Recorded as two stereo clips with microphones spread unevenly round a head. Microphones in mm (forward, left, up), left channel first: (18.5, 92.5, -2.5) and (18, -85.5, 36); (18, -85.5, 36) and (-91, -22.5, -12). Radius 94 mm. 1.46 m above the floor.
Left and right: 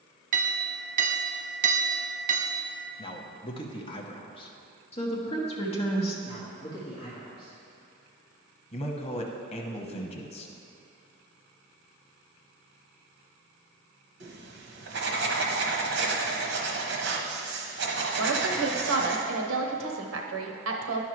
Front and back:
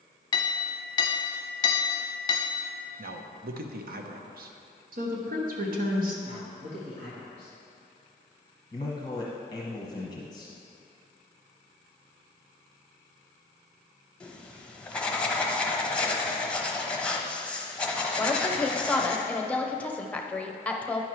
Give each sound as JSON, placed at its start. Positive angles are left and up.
{"t": 0.3, "sound": "a clink", "azimuth_deg": -65, "distance_m": 0.7}
{"t": 3.0, "sound": "a man speaking", "azimuth_deg": 160, "distance_m": 0.7}
{"t": 4.9, "sound": "a woman speaking", "azimuth_deg": 150, "distance_m": 1.2}
{"t": 6.2, "sound": "a man speaking", "azimuth_deg": 160, "distance_m": 1.4}
{"t": 8.7, "sound": "a man speaking", "azimuth_deg": 30, "distance_m": 1.0}
{"t": 14.2, "sound": "writing", "azimuth_deg": -100, "distance_m": 0.9}
{"t": 18.2, "sound": "a woman speaking", "azimuth_deg": -115, "distance_m": 1.0}